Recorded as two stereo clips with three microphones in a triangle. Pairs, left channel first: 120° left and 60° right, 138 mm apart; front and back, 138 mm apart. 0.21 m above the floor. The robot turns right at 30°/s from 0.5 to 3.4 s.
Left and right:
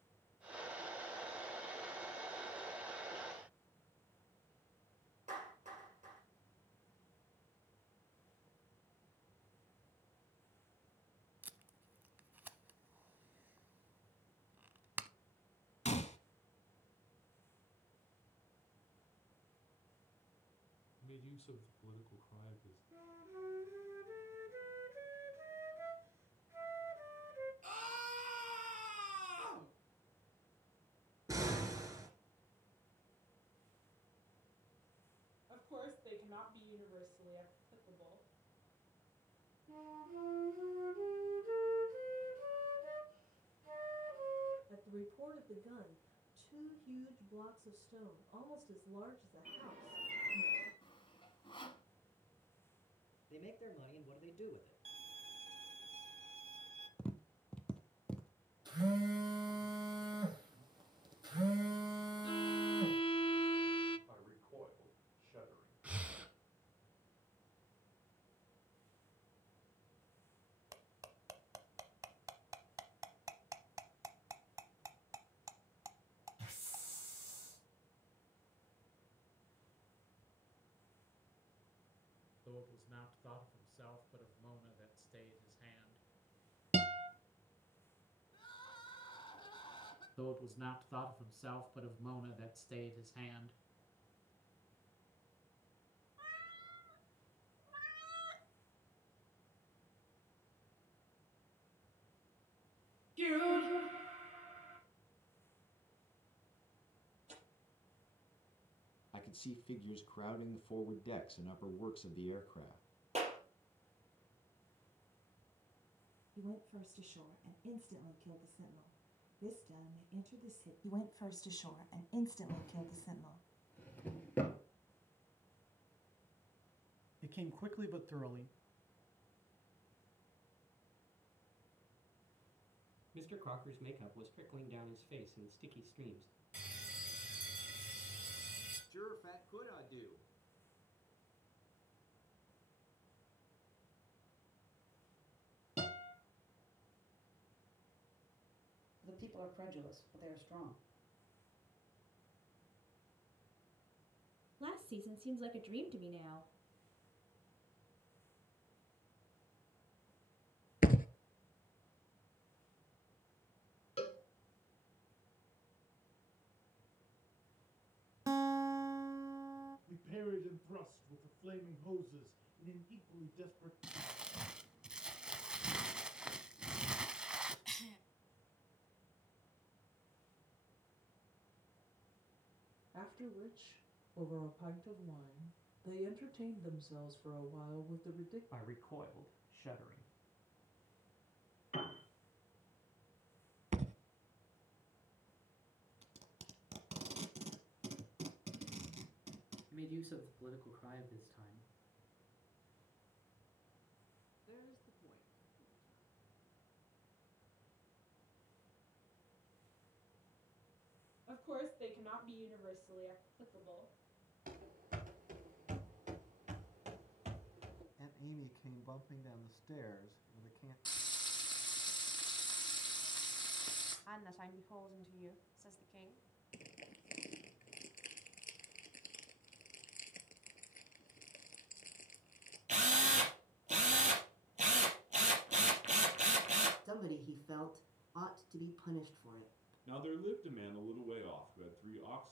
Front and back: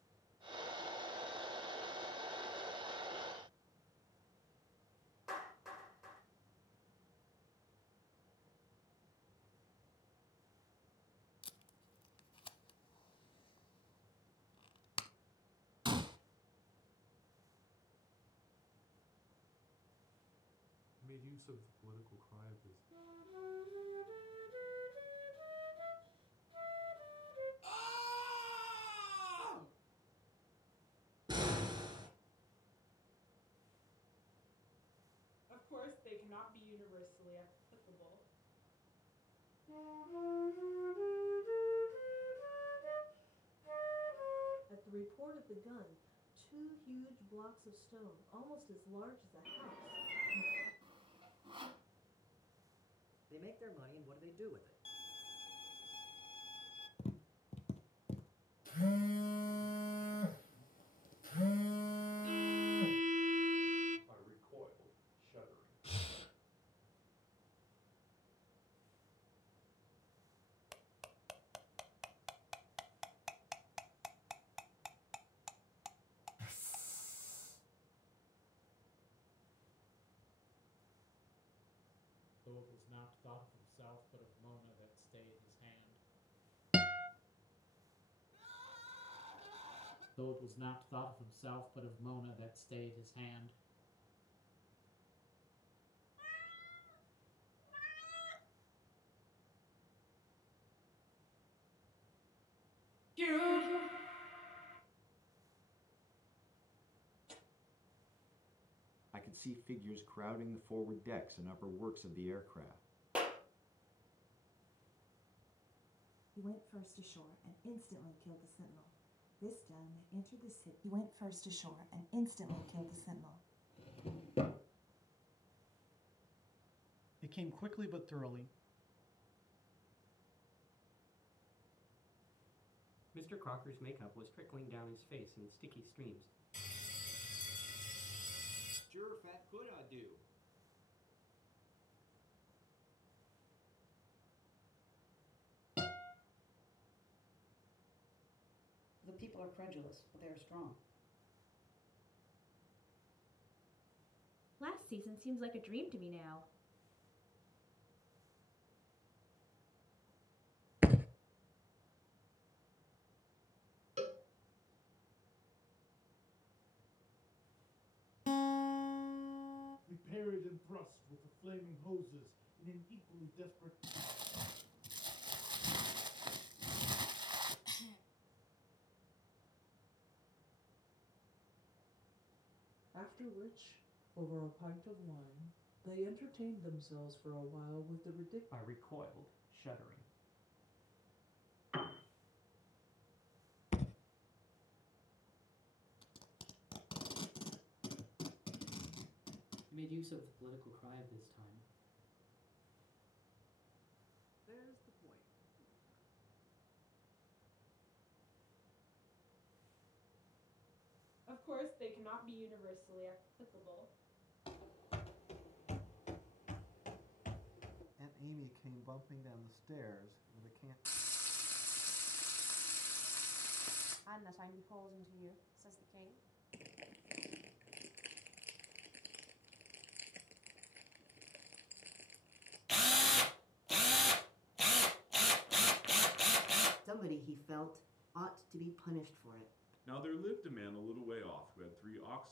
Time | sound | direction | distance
5.3 | a clap | 90° right | 7 m
11.4 | tape being pulled | 10° left | 0.5 m
15.8 | a gunshot | 135° left | 0.8 m
21.0 | a man speaking | 120° left | 2 m
22.9 | a flute | 130° right | 1.4 m
27.6 | a scream | 45° right | 4 m
31.3 | an explosion | 125° right | 2 m
35.5 | a woman speaking | straight ahead | 4.5 m
39.7 | a flute | 75° right | 5 m
44.7 | a woman speaking | 100° right | 6.5 m
49.5 | a bird | 85° right | 5 m
50.8 | sawing | 150° left | 1.0 m
53.3 | a man speaking | 110° left | 1.9 m
54.9 | a violin | 35° right | 0.9 m
57.0 | tapping | 35° left | 1.2 m
58.6 | a phone buzzing | straight ahead | 2.5 m
62.2 | a violin | 165° left | 0.5 m
64.1 | a man speaking | 135° right | 6 m
65.8 | breathing | 20° left | 1.4 m
70.7 | cutlery clinking | 95° right | 0.7 m
76.4 | a hiss | 105° right | 7 m
82.5 | a man speaking | 30° left | 3 m
86.7 | a guitar | 100° right | 0.7 m
88.3 | crying | 160° left | 1.7 m
90.2 | a man speaking | 30° left | 2.5 m
96.2 | a cat meowing | 5° right | 1.0 m
103.2 | singing | 90° right | 5 m
107.3 | tearing paper | 95° right | 7 m
109.1 | a man speaking | 110° left | 1.5 m
113.2 | a clap | 100° right | 4 m
116.4 | a woman speaking | 70° right | 1.9 m
120.8 | a woman speaking | 150° left | 1.6 m
122.5 | a drawer | 40° left | 2.0 m
127.2 | a man speaking | 105° right | 1.2 m
133.1 | a man speaking | 75° right | 2.5 m
136.5 | a bell | 15° left | 3.5 m
138.9 | a man speaking | 175° left | 1.8 m
145.8 | a guitar | 100° right | 7 m
149.0 | a man speaking | straight ahead | 4.5 m
154.6 | a woman speaking | 100° right | 2 m
160.8 | a thud | 105° left | 0.6 m
164.0 | a cowbell | 155° left | 0.9 m
168.3 | a guitar | 5° left | 0.8 m
169.9 | a man speaking | 75° right | 5.5 m
173.8 | crumpling | 140° right | 0.6 m
177.7 | a cough | 35° left | 1.9 m
182.9 | a woman speaking | 120° right | 5.5 m
188.5 | a man speaking | 60° left | 1.5 m
191.7 | a piano | 95° left | 3 m
193.7 | a thud | 30° right | 0.5 m
196.0 | tape being pulled | 40° right | 1.3 m
199.7 | a man speaking | 135° right | 3.5 m
204.5 | a woman speaking | 70° left | 3 m
211.3 | a woman speaking | 100° right | 6 m
214.5 | running footsteps | 55° right | 2 m
218.0 | a man speaking | 150° left | 1.1 m
220.8 | frying | 70° left | 2.5 m
224.1 | a woman speaking | 160° right | 1.3 m
226.5 | crushing | 105° left | 0.8 m
232.7 | a drill | 90° right | 4 m
236.8 | a man speaking | 115° right | 3 m
239.9 | a man speaking | 85° right | 3.5 m